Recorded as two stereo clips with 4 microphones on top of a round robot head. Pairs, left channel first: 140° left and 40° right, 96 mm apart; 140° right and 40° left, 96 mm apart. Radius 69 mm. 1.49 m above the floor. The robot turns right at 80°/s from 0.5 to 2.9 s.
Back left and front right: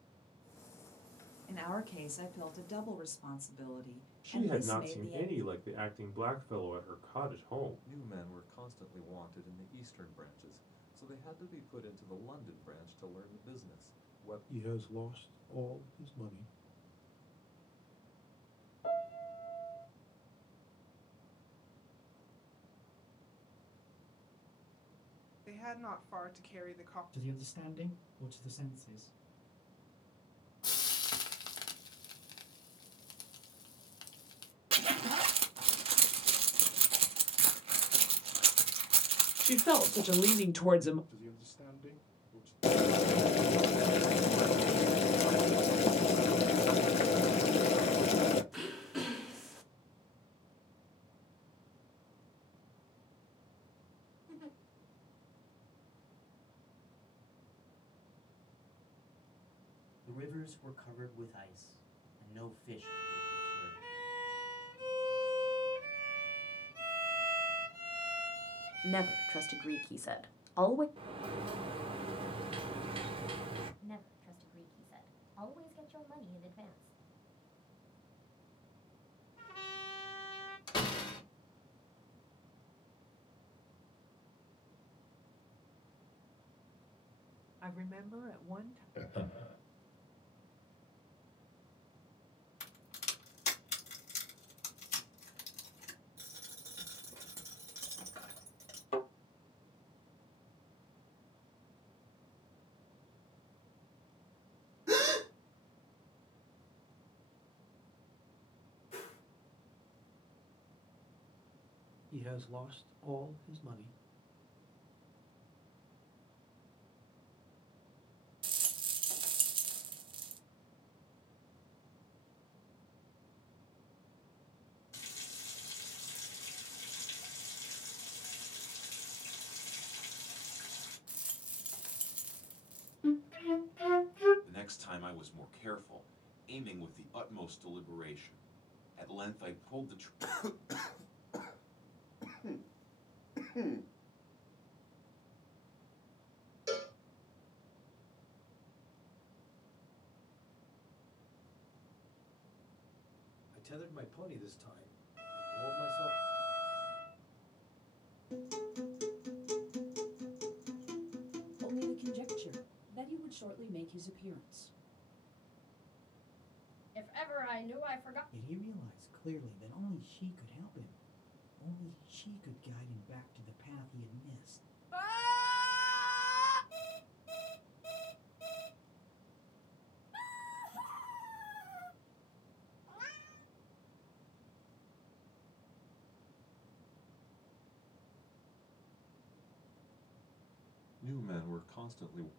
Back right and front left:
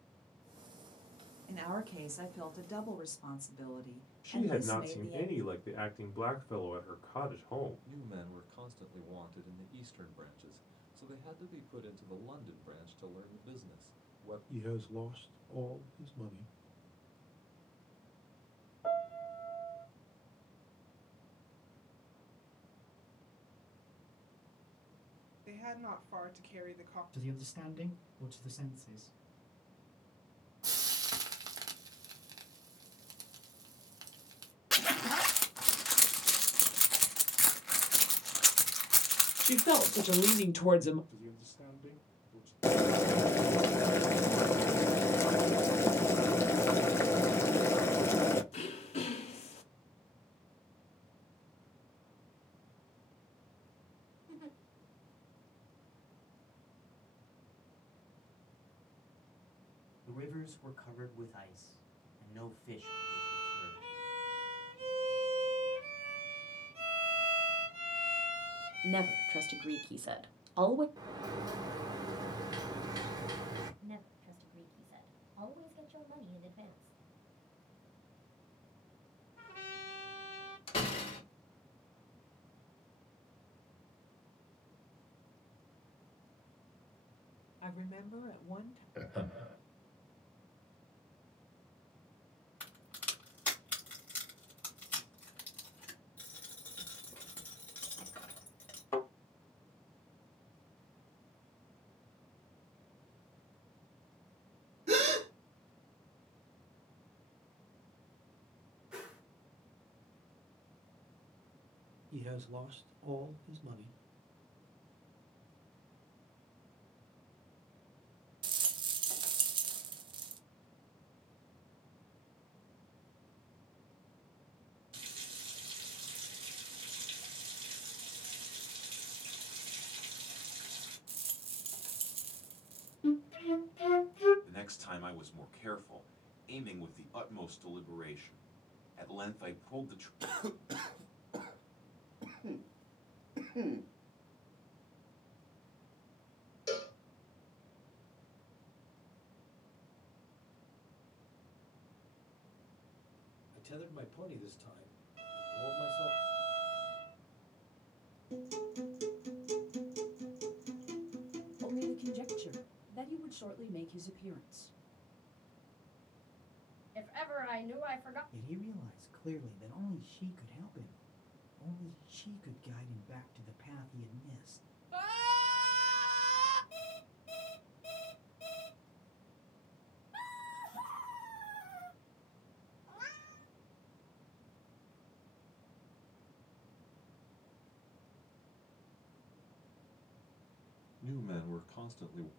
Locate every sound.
1.5 s a woman speaking: 55° left, 1.1 m; by 5.2 s 170° left, 1.1 m
4.2 s a man speaking: 85° right, 0.6 m
7.8 s a man speaking: 80° left, 0.7 m
14.5 s a man speaking: 125° left, 1.2 m
18.8 s a piano: 140° left, 1.7 m
25.5 s a woman speaking: 50° left, 0.8 m
27.1 s a man speaking: 140° left, 1.8 m
30.6 s frying: 95° left, 0.7 m
34.7 s a zipper: 50° right, 0.6 m
39.4 s a woman speaking: 135° right, 1.0 m
41.1 s a man speaking: 165° right, 1.6 m
42.6 s boiling: 155° left, 0.5 m
48.5 s throat clearing: 130° right, 0.7 m
54.3 s a giggle: 10° left, 1.1 m
60.1 s a man speaking: 155° left, 1.7 m
62.8 s a violin: 20° left, 1.2 m
68.8 s a woman speaking: 75° left, 0.8 m
71.0 s a sliding door: 10° right, 0.6 m
73.8 s a woman speaking: 55° left, 1.3 m
79.4 s a trumpet: 155° left, 1.4 m
80.7 s a door slam: 175° right, 1.4 m
87.6 s a woman speaking: 115° right, 0.5 m
89.0 s laughter: 130° left, 1.0 m
92.6 s a crack: 145° left, 2.0 m
96.2 s a dropped coin: 80° right, 0.8 m
98.9 s a thud: 155° left, 1.6 m
104.9 s a gasp: 20° left, 0.8 m
108.9 s a whoosh: 120° left, 0.8 m
112.1 s a man speaking: 40° left, 0.7 m
118.4 s a rattle: 5° right, 0.5 m
124.9 s a running tap: 80° left, 1.1 m
131.1 s a rattle: 35° left, 0.7 m
133.0 s a flute: 145° right, 1.0 m
134.4 s a man speaking: 155° left, 1.7 m
140.2 s a cough: 85° left, 0.7 m
146.7 s a cowbell: 95° right, 1.0 m
153.5 s a man speaking: 165° right, 1.3 m
155.2 s a violin: 25° left, 0.7 m
158.3 s a guitar: 45° left, 1.2 m
161.6 s a woman speaking: 75° right, 0.9 m
166.9 s a woman speaking: 110° left, 1.3 m
168.3 s a man speaking: 135° left, 0.9 m
174.9 s a shout: 70° left, 0.6 m
176.7 s an alarm clock: 155° right, 1.5 m
180.1 s laughter: 170° left, 1.1 m
182.9 s a cat meowing: 165° left, 1.6 m
191.0 s a man speaking: 165° right, 1.7 m